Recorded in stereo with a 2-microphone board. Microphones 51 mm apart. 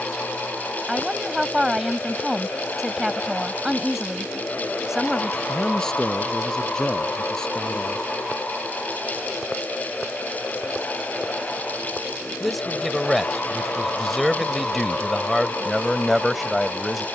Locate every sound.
0.9 s a woman speaking: 5° right (ahead or behind)
5.5 s a man speaking: 10° left (ahead or behind)
12.4 s a man speaking: centre (ahead or behind)
15.7 s a man speaking: centre (ahead or behind)